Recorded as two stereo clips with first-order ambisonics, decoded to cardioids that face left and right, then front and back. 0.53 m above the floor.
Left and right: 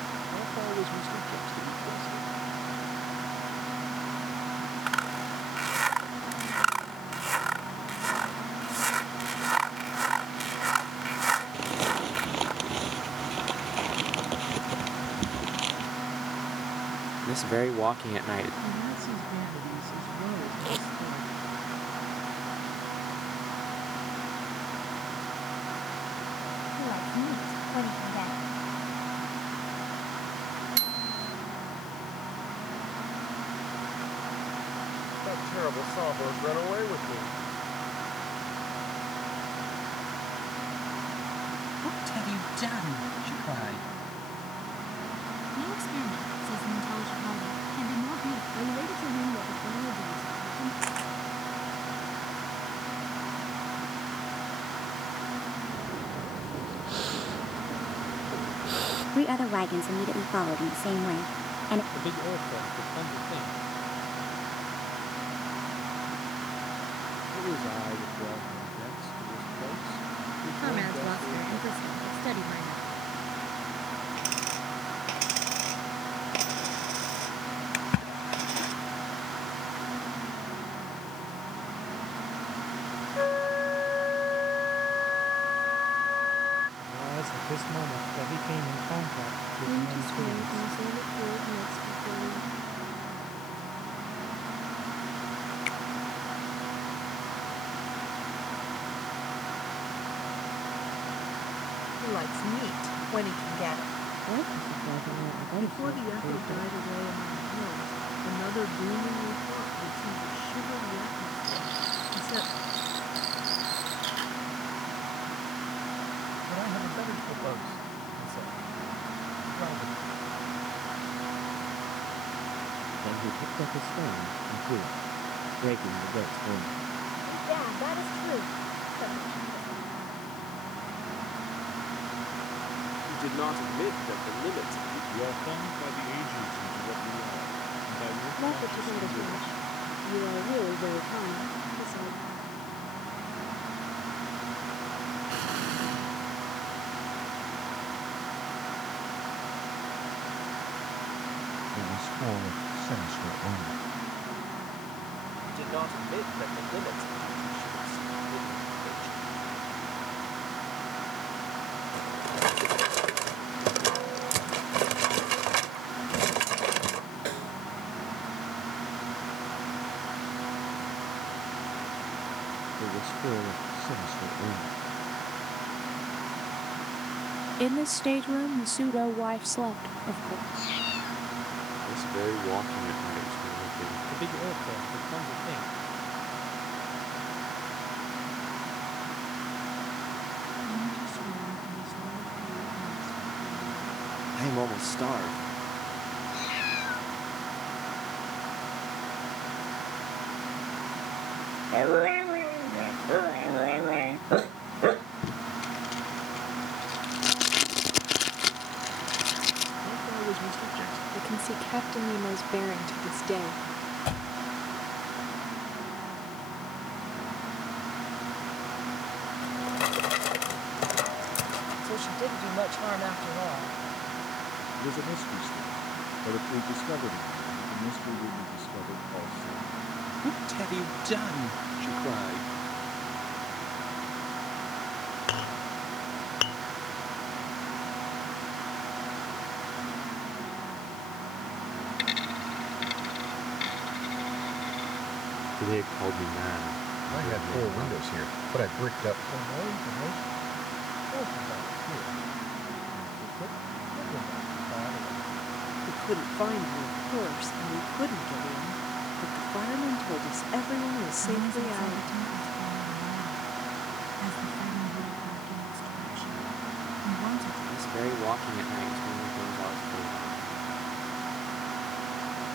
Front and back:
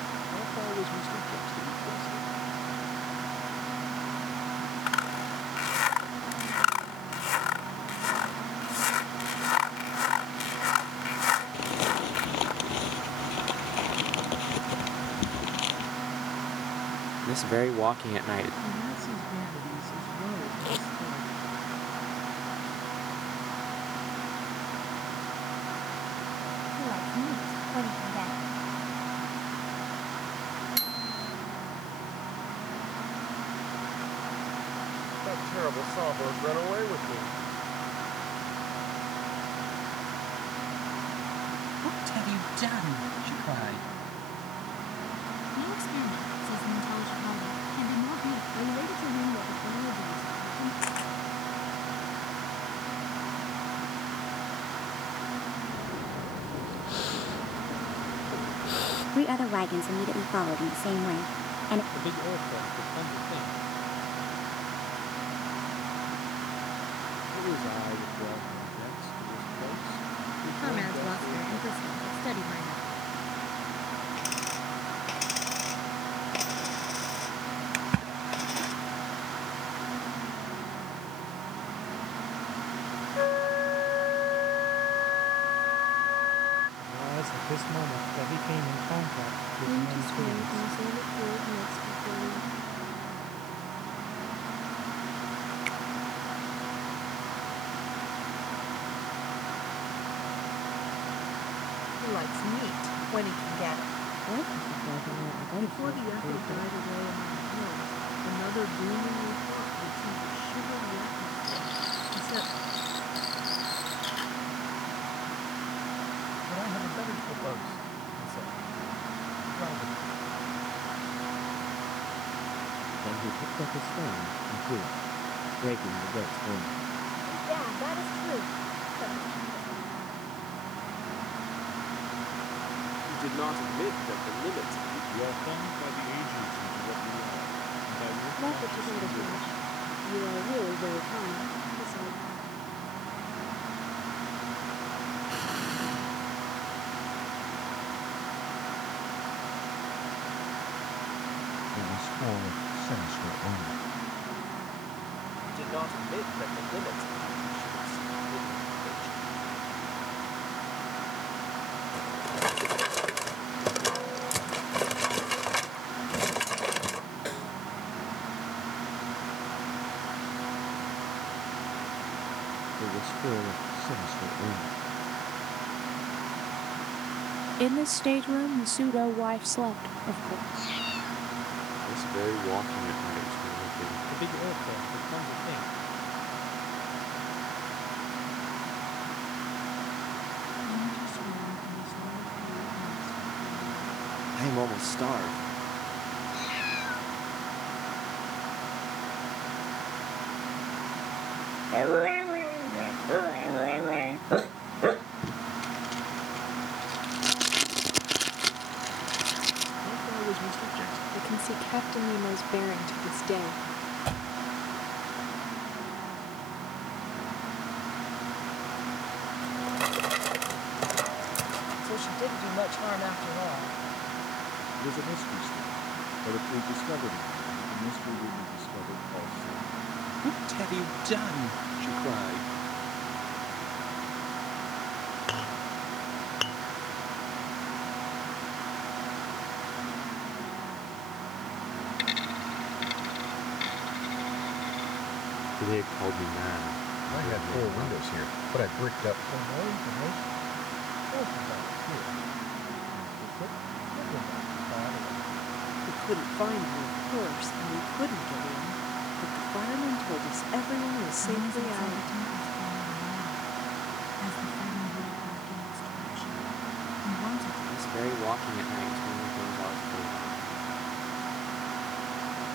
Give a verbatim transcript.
How far was Winston Churchill? This very walking at night. That terrible sawhorse ran away with me. What have you done? She cried. No experiment, says an intelligent mother, can be more beautiful. Are you ready to learn what the formula of these happen? Three other wagons immediately followed in the same way, and a big aircraft with tons of things. It was I that brought my guests to this place. Comrades Rossler and Bristol have studied my method. At this moment that he came in contact with men's feelings. He likes meat when he can get it. Before the echo died away among the hills, another booming report would seem to shiver the atmosphere. He said, "But I have a better propose," he said. "Private." Then he picked up his phone and flew it, breaking the goat's horn. "Yeah, that is true," said the king. You did not admit that the limits of it. You are formed by the ages into what you are, and by your not that you don't as much. You are really very kind, he said. It was full of sinister odor. You did not admit that the limits of beauty should exceed hidden nature. It was full of sinister odor. In this stateroom, the pseudo-wife slept, of course. This very walking at night is really good. The big aircraft with tons of things. I am almost starved. I can see Captain Nemo's bearing to this day. So she didn't do much harm after all. It was a mystery story, but if we discovered it, the mystery would be discovered also. What have you done? She cried. They called me mad. I had four windows here, but I bricked up for more information. What's about here? We couldn't find you, of course, and we couldn't get in. But the fireman told us everyone was safely out. This very walking at night is one of the things I was afraid of.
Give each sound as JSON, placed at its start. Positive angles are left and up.
{"t": 0.3, "sound": "a man speaking", "azimuth_deg": -65}
{"t": 4.9, "sound": "a zipper", "azimuth_deg": -20}
{"t": 11.5, "sound": "crumpling", "azimuth_deg": -30}
{"t": 17.3, "sound": "a man speaking", "azimuth_deg": -150}
{"t": 18.6, "sound": "a woman speaking", "azimuth_deg": -95}
{"t": 20.6, "sound": "tape being pulled", "azimuth_deg": -30}
{"t": 26.8, "sound": "a woman speaking", "azimuth_deg": 120}
{"t": 30.8, "sound": "a bicycle bell", "azimuth_deg": -95}
{"t": 35.2, "sound": "a man speaking", "azimuth_deg": 135}
{"t": 41.8, "sound": "a man speaking", "azimuth_deg": 175}
{"t": 45.6, "sound": "a woman speaking", "azimuth_deg": -5}
{"t": 48.5, "sound": "a woman speaking", "azimuth_deg": -20}
{"t": 50.8, "sound": "a camera shutter", "azimuth_deg": -35}
{"t": 55.7, "sound": "breathing", "azimuth_deg": -35}
{"t": 59.1, "sound": "a woman speaking", "azimuth_deg": 20}
{"t": 61.9, "sound": "a man speaking", "azimuth_deg": 35}
{"t": 67.3, "sound": "a man speaking", "azimuth_deg": 5}
{"t": 70.6, "sound": "a woman speaking", "azimuth_deg": -65}
{"t": 74.2, "sound": "a dropped coin", "azimuth_deg": -75}
{"t": 77.7, "sound": "a splash", "azimuth_deg": 130}
{"t": 83.2, "sound": "a flute", "azimuth_deg": 20}
{"t": 86.8, "sound": "a man speaking", "azimuth_deg": -150}
{"t": 89.7, "sound": "a woman speaking", "azimuth_deg": -135}
{"t": 95.7, "sound": "a finger snap", "azimuth_deg": 120}
{"t": 102.0, "sound": "a woman speaking", "azimuth_deg": 35}
{"t": 104.3, "sound": "a woman speaking", "azimuth_deg": -70}
{"t": 105.6, "sound": "a woman speaking", "azimuth_deg": 35}
{"t": 111.4, "sound": "cutlery clinking", "azimuth_deg": -65}
{"t": 116.5, "sound": "a man speaking", "azimuth_deg": -80}
{"t": 123.0, "sound": "a man speaking", "azimuth_deg": -70}
{"t": 127.3, "sound": "a woman speaking", "azimuth_deg": 70}
{"t": 133.1, "sound": "a man speaking", "azimuth_deg": 60}
{"t": 135.1, "sound": "a man speaking", "azimuth_deg": 35}
{"t": 138.4, "sound": "a woman speaking", "azimuth_deg": 65}
{"t": 145.3, "sound": "an explosion", "azimuth_deg": -100}
{"t": 151.7, "sound": "a man speaking", "azimuth_deg": -35}
{"t": 155.4, "sound": "a man speaking", "azimuth_deg": -80}
{"t": 161.9, "sound": "a drawer", "azimuth_deg": -90}
{"t": 167.2, "sound": "a snare drum", "azimuth_deg": -80}
{"t": 172.8, "sound": "a man speaking", "azimuth_deg": -130}
{"t": 177.6, "sound": "a woman speaking", "azimuth_deg": -165}
{"t": 180.5, "sound": "a cat meowing", "azimuth_deg": 70}
{"t": 181.8, "sound": "a man speaking", "azimuth_deg": -130}
{"t": 184.1, "sound": "a man speaking", "azimuth_deg": -20}
{"t": 190.7, "sound": "a woman speaking", "azimuth_deg": -15}
{"t": 194.4, "sound": "a man speaking", "azimuth_deg": -160}
{"t": 196.3, "sound": "a cat meowing", "azimuth_deg": 60}
{"t": 201.7, "sound": "a dog barking", "azimuth_deg": -115}
{"t": 205.2, "sound": "tape being pulled", "azimuth_deg": 95}
{"t": 209.8, "sound": "a man speaking", "azimuth_deg": -130}
{"t": 211.1, "sound": "a woman speaking", "azimuth_deg": -10}
{"t": 214.1, "sound": "a door slam", "azimuth_deg": 125}
{"t": 219.4, "sound": "a drawer", "azimuth_deg": 120}
{"t": 221.8, "sound": "a woman speaking", "azimuth_deg": -40}
{"t": 224.8, "sound": "a man speaking", "azimuth_deg": 45}
{"t": 230.2, "sound": "a man speaking", "azimuth_deg": -155}
{"t": 235.3, "sound": "a clink", "azimuth_deg": 75}
{"t": 242.0, "sound": "a dropped coin", "azimuth_deg": 40}
{"t": 245.6, "sound": "a man speaking", "azimuth_deg": -30}
{"t": 247.1, "sound": "a man speaking", "azimuth_deg": -35}
{"t": 249.3, "sound": "a man speaking", "azimuth_deg": -175}
{"t": 255.9, "sound": "a woman speaking", "azimuth_deg": 35}
{"t": 261.2, "sound": "a woman speaking", "azimuth_deg": -75}
{"t": 267.7, "sound": "a man speaking", "azimuth_deg": -95}